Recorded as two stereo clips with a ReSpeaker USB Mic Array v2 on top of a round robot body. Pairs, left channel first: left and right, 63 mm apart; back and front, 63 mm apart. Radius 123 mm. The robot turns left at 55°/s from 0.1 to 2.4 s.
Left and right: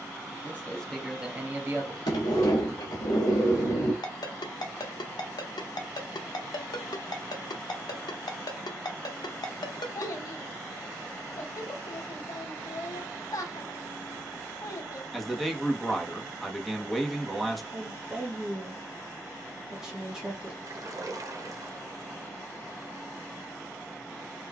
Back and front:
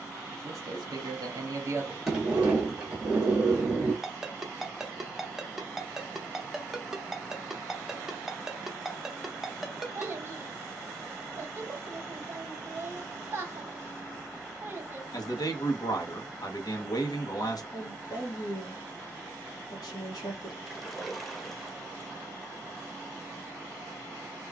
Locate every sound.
0.4 s a man speaking: 30° left, 2 m; by 2.0 s 55° right, 2 m
2.1 s a sliding door: 90° left, 0.7 m; by 3.9 s 70° left, 0.7 m
4.0 s a ringtone: 85° left, 0.6 m
9.9 s a child speaking: 60° left, 0.8 m
15.1 s a man speaking: straight behind, 1.1 m
17.7 s a woman speaking: 160° right, 1.4 m
20.7 s a splash: 90° right, 1.1 m